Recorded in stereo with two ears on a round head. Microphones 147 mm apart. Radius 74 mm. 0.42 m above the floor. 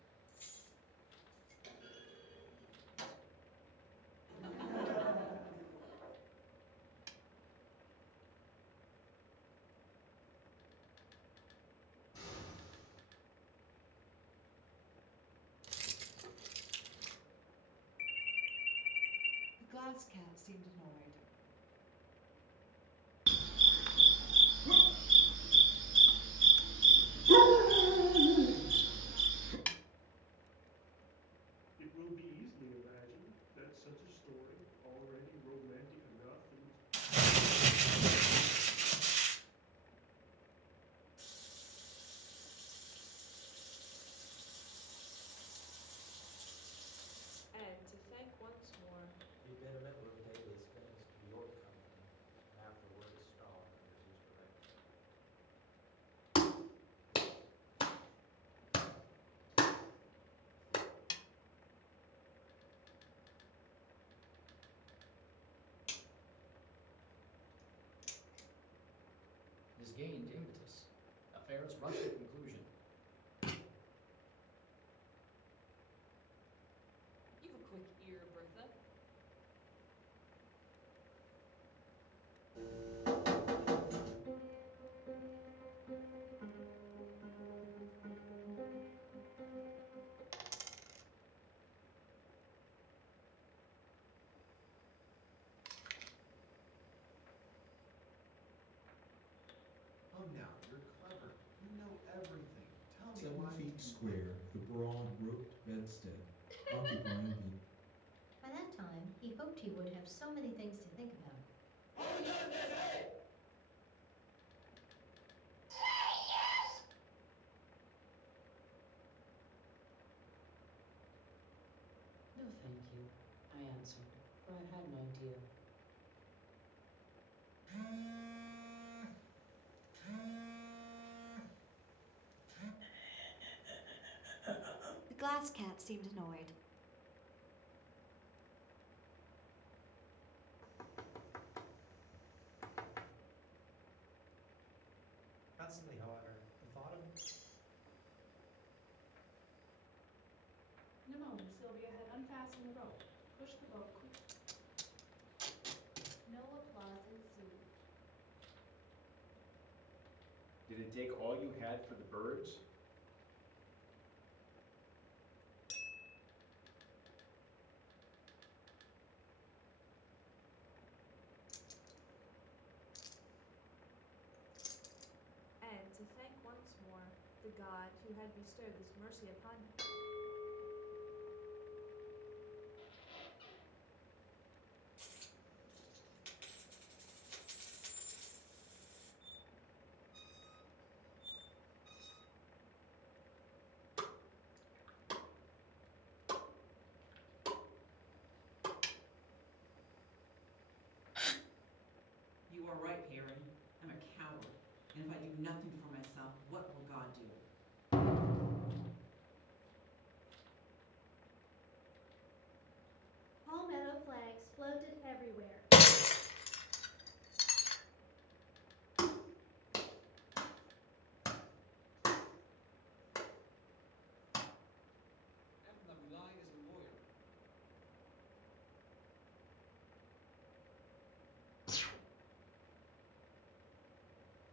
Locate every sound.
0.3 s keys jangling: 15° left (ahead or behind), 1.2 m; by 1.5 s 5° left (ahead or behind), 1.8 m
1.6 s a clunk: 45° right (ahead or behind), 3.5 m
4.3 s laughter: centre (ahead or behind), 4 m
7.1 s a snare drum: 20° right (ahead or behind), 0.5 m
12.1 s an explosion: 25° left (ahead or behind), 3 m
15.6 s keys jangling: 35° right (ahead or behind), 0.6 m
18.0 s an alarm: 50° left (ahead or behind), 0.7 m
19.6 s a woman speaking: 5° left (ahead or behind), 2.5 m
23.3 s a dog barking: 90° right, 1.2 m
29.7 s a snare drum: 10° left (ahead or behind), 0.6 m
31.8 s a man speaking: 25° left (ahead or behind), 2.5 m
36.9 s crumpling: 45° right (ahead or behind), 1.0 m
41.2 s a running tap: centre (ahead or behind), 3.5 m
47.5 s a woman speaking: 30° left (ahead or behind), 1.0 m
49.4 s a man speaking: 25° left (ahead or behind), 2.5 m
56.4 s a clap: 30° left (ahead or behind), 1.0 m
61.1 s a snare drum: 25° left (ahead or behind), 0.6 m
65.9 s a crack: 45° left (ahead or behind), 1.5 m
69.8 s a man speaking: 50° right (ahead or behind), 2.5 m
71.9 s a gasp: 30° right (ahead or behind), 4 m
73.4 s writing: 25° left (ahead or behind), 1.3 m
77.4 s a woman speaking: 5° right (ahead or behind), 1.2 m
82.5 s dripping: 40° right (ahead or behind), 3.5 m
84.2 s a piano: 25° right (ahead or behind), 2.5 m
90.3 s a dropped coin: 15° right (ahead or behind), 0.5 m
95.7 s chewing: 60° right (ahead or behind), 0.6 m
100.1 s a man speaking: 50° right (ahead or behind), 2.5 m
103.2 s a man speaking: 60° left (ahead or behind), 2 m
106.5 s laughter: 50° left (ahead or behind), 1.4 m
108.4 s a woman speaking: 5° left (ahead or behind), 2.5 m
112.0 s a shout: 40° left (ahead or behind), 1.7 m
115.7 s a scream: 45° right (ahead or behind), 1.2 m
122.3 s a woman speaking: 30° right (ahead or behind), 1.7 m
127.7 s a phone buzzing: 40° right (ahead or behind), 1.2 m
132.8 s laughter: 20° right (ahead or behind), 1.7 m
135.1 s a woman speaking: centre (ahead or behind), 0.8 m
140.6 s knocking: 20° left (ahead or behind), 0.6 m
145.6 s a man speaking: 50° right (ahead or behind), 2.5 m
147.2 s a bird: 10° left (ahead or behind), 0.8 m
151.1 s a woman speaking: centre (ahead or behind), 4 m
154.2 s tape being pulled: 30° right (ahead or behind), 0.7 m
156.3 s a woman speaking: centre (ahead or behind), 2.5 m
160.7 s a man speaking: 25° right (ahead or behind), 3 m
165.7 s a bell: 85° left, 2 m
171.5 s keys jangling: 25° left (ahead or behind), 0.5 m
175.6 s a woman speaking: 15° left (ahead or behind), 1.1 m
179.8 s a bell: centre (ahead or behind), 3.5 m
182.8 s a squeak: 30° left (ahead or behind), 1.0 m
185.0 s a dropped coin: 10° right (ahead or behind), 4.5 m
189.2 s a squeak: 5° left (ahead or behind), 4 m
194.0 s a pop: 30° right (ahead or behind), 1.5 m
198.8 s a snare drum: 40° right (ahead or behind), 1.0 m
201.2 s a gasp: 5° left (ahead or behind), 0.6 m
202.5 s a woman speaking: 40° right (ahead or behind), 4 m
207.9 s a door slam: 30° left (ahead or behind), 1.0 m
213.5 s a woman speaking: 15° left (ahead or behind), 0.9 m
215.7 s breaking glass: 35° left (ahead or behind), 0.5 m
219.0 s a clap: 20° left (ahead or behind), 1.3 m
225.6 s a man speaking: 40° left (ahead or behind), 1.6 m
231.7 s a gunshot: 25° left (ahead or behind), 1.1 m